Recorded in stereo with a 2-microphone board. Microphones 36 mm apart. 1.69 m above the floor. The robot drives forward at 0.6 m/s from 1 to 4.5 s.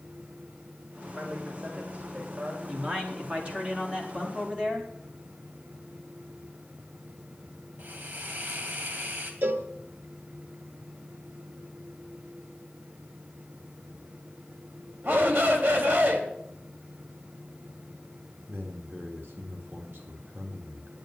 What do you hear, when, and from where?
1.0 s a man speaking: 35° right (ahead or behind), 4 m; by 2.6 s 45° right (ahead or behind), 3.5 m
2.7 s a man speaking: 40° right (ahead or behind), 3.5 m; by 4.9 s 30° right (ahead or behind), 4.5 m
7.8 s a hiss: 70° right (ahead or behind), 3 m
9.4 s a cowbell: 70° right (ahead or behind), 0.9 m
15.0 s a shout: 75° right (ahead or behind), 3.5 m
18.5 s a man speaking: 75° right (ahead or behind), 2.5 m